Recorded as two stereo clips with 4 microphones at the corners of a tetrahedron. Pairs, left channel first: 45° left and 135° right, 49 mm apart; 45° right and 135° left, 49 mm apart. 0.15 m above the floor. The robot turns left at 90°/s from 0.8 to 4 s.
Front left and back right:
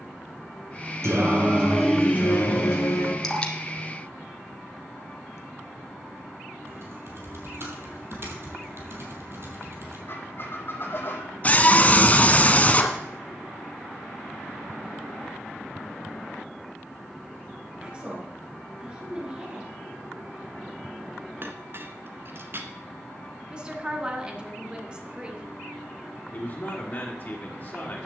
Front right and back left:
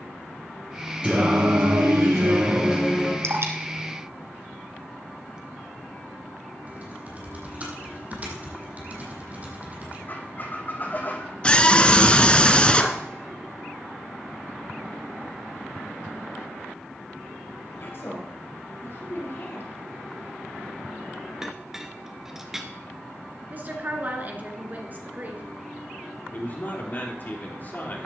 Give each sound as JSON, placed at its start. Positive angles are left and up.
{"t": 1.0, "sound": "singing", "azimuth_deg": -155, "distance_m": 4.0}
{"t": 3.2, "sound": "dripping", "azimuth_deg": 130, "distance_m": 1.5}
{"t": 6.7, "sound": "typing on a keyboard", "azimuth_deg": -165, "distance_m": 3.0}
{"t": 10.1, "sound": "a squeak", "azimuth_deg": 5, "distance_m": 1.9}
{"t": 11.4, "sound": "a scream", "azimuth_deg": 10, "distance_m": 1.3}
{"t": 17.8, "sound": "a woman speaking", "azimuth_deg": -70, "distance_m": 3.0}
{"t": 21.4, "sound": "a clink", "azimuth_deg": -145, "distance_m": 1.4}
{"t": 23.5, "sound": "a woman speaking", "azimuth_deg": 165, "distance_m": 2.0}
{"t": 26.3, "sound": "a man speaking", "azimuth_deg": -5, "distance_m": 2.5}